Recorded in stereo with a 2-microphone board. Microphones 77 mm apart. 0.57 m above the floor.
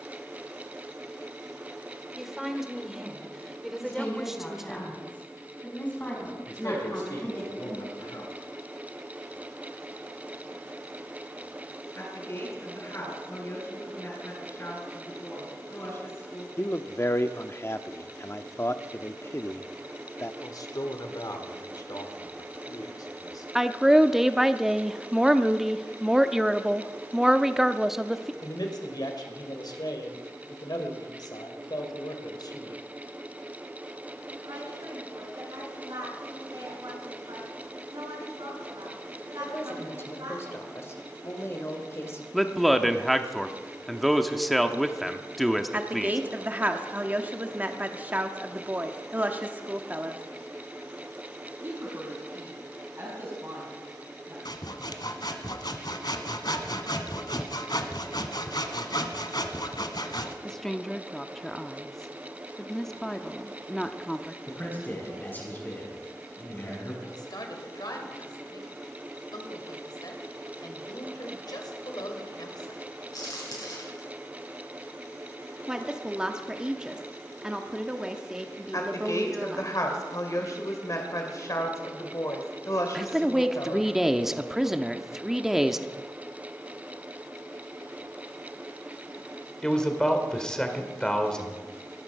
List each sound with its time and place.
2.1 s a woman speaking: 5° right (ahead or behind), 1.6 m
3.8 s a woman speaking: 25° left (ahead or behind), 4.5 m
6.5 s a man speaking: 70° left (ahead or behind), 7.5 m
11.9 s a woman speaking: 35° left (ahead or behind), 9 m
16.6 s a man speaking: 35° left (ahead or behind), 0.7 m
20.4 s a man speaking: 55° left (ahead or behind), 1.9 m
23.6 s a woman speaking: 5° right (ahead or behind), 0.6 m
28.4 s a man speaking: 65° left (ahead or behind), 2.5 m
34.4 s a woman speaking: 65° right (ahead or behind), 6.5 m
39.4 s a woman speaking: 35° left (ahead or behind), 2.5 m
42.3 s a man speaking: centre (ahead or behind), 0.9 m
45.7 s a woman speaking: 25° right (ahead or behind), 0.9 m
51.6 s a woman speaking: 35° right (ahead or behind), 5.5 m
54.5 s sawing: 70° left (ahead or behind), 1.3 m
60.4 s a woman speaking: 5° left (ahead or behind), 0.7 m
64.5 s a man speaking: 25° left (ahead or behind), 6 m
67.2 s a woman speaking: 65° left (ahead or behind), 2.5 m
73.1 s a crack: 60° left (ahead or behind), 6.5 m
75.7 s a woman speaking: 10° right (ahead or behind), 0.8 m
78.7 s a woman speaking: 50° left (ahead or behind), 2.0 m
82.9 s a man speaking: 5° right (ahead or behind), 0.8 m
89.6 s a man speaking: 10° left (ahead or behind), 1.9 m